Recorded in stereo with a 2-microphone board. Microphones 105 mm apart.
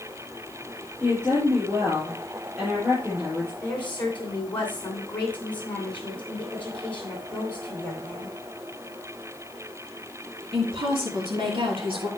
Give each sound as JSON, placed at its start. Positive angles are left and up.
{"t": 1.0, "sound": "a woman speaking", "side_deg": -10, "distance_m": 7.0}
{"t": 3.6, "sound": "a woman speaking", "side_deg": 15, "distance_m": 2.5}
{"t": 10.5, "sound": "a woman speaking", "side_deg": -65, "distance_m": 3.5}